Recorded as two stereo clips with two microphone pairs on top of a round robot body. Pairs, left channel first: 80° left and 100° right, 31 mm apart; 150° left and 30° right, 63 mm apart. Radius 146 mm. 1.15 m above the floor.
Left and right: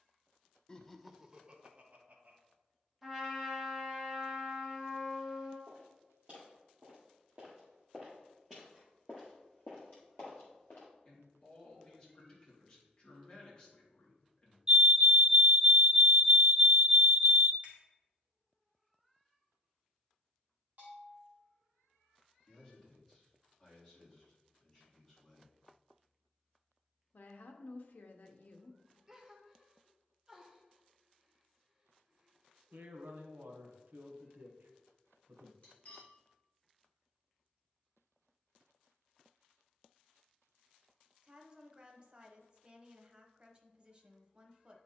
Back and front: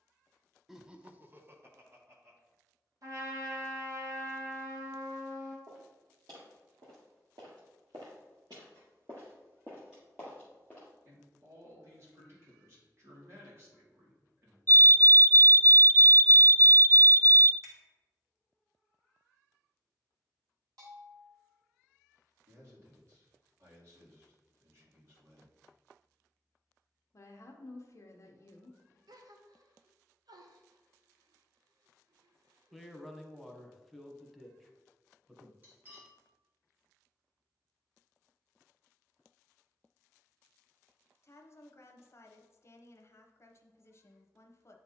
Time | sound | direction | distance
0.7 | laughter | 35° left | 0.8 m
3.0 | a trumpet | 10° right | 1.8 m
5.7 | footsteps | 55° right | 2 m
11.1 | a man speaking | 20° left | 2 m
14.7 | a fire alarm | 160° right | 1.1 m
17.6 | a finger snap | 50° right | 1.7 m
20.8 | a bell | 70° right | 1.1 m
22.5 | a man speaking | 10° left | 3 m
27.1 | a woman speaking | 105° left | 1.0 m
29.1 | a gasp | 20° right | 0.7 m
32.7 | a man speaking | 115° right | 1.0 m
35.6 | cutlery clinking | 35° left | 1.8 m
41.2 | a woman speaking | 160° right | 0.8 m